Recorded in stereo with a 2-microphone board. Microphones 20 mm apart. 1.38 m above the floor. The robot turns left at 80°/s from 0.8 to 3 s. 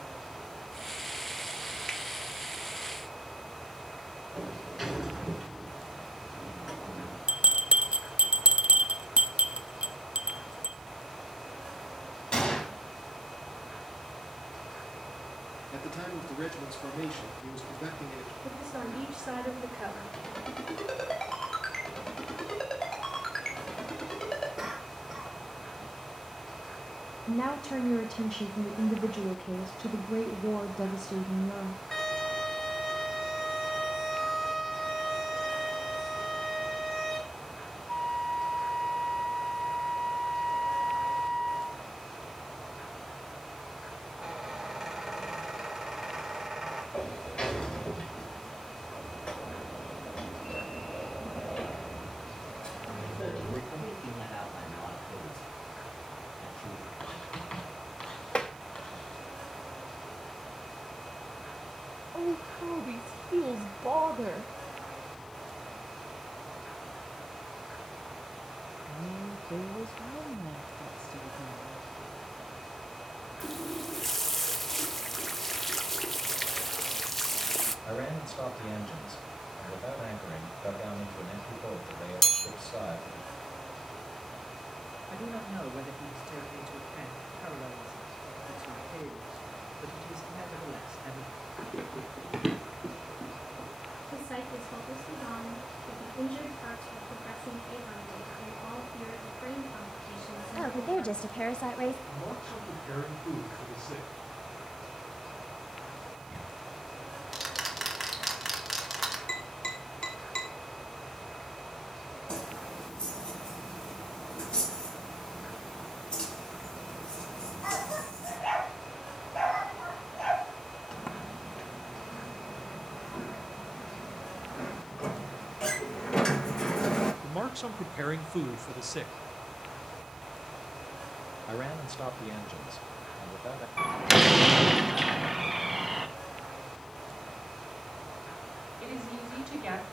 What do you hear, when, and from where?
1.9 s a finger snap: 50° left (ahead or behind), 2 m; by 2.0 s 40° left (ahead or behind), 2 m
4.3 s a sliding door: 5° right (ahead or behind), 2.5 m
7.3 s a bell: 65° right (ahead or behind), 0.6 m
12.3 s a gunshot: 50° left (ahead or behind), 3 m
15.7 s a man speaking: 55° left (ahead or behind), 3.5 m
18.4 s a woman speaking: 35° right (ahead or behind), 3.5 m
20.1 s a ringtone: 40° left (ahead or behind), 5 m
24.6 s a cough: 15° right (ahead or behind), 5 m
27.3 s a woman speaking: 40° left (ahead or behind), 1.1 m
31.9 s a violin: 25° left (ahead or behind), 2.5 m
37.9 s a flute: 15° left (ahead or behind), 0.7 m
44.2 s a squeak: 20° right (ahead or behind), 4 m
46.9 s a sliding door: 50° left (ahead or behind), 3 m
53.7 s a man speaking: 70° left (ahead or behind), 7.5 m
57.0 s writing: 70° left (ahead or behind), 3.5 m
58.4 s tapping: 65° left (ahead or behind), 1.3 m
62.1 s a woman speaking: 60° right (ahead or behind), 0.7 m
68.9 s a woman speaking: 80° left, 0.7 m
73.4 s a running tap: 15° left (ahead or behind), 0.6 m
77.8 s a man speaking: 35° left (ahead or behind), 4.5 m
82.2 s a chime: 20° left (ahead or behind), 1.0 m
85.1 s a man speaking: 40° right (ahead or behind), 2 m
91.6 s running footsteps: 20° left (ahead or behind), 3 m; by 93.7 s 40° right (ahead or behind), 3.5 m
94.1 s a woman speaking: 85° left, 3 m
100.5 s a woman speaking: 65° left (ahead or behind), 1.0 m
102.1 s a man speaking: 85° left, 3 m
106.3 s ticking: centre (ahead or behind), 2.5 m
109.3 s tapping: 80° left, 3 m
112.3 s keys jangling: 70° left (ahead or behind), 6 m
117.6 s a dog barking: 55° left (ahead or behind), 7.5 m
120.9 s a sliding door: 35° left (ahead or behind), 1.0 m
127.2 s a man speaking: 5° right (ahead or behind), 0.8 m
131.5 s a man speaking: 30° left (ahead or behind), 1.1 m
133.8 s a door slam: 10° right (ahead or behind), 0.8 m
138.8 s a woman speaking: 40° right (ahead or behind), 5 m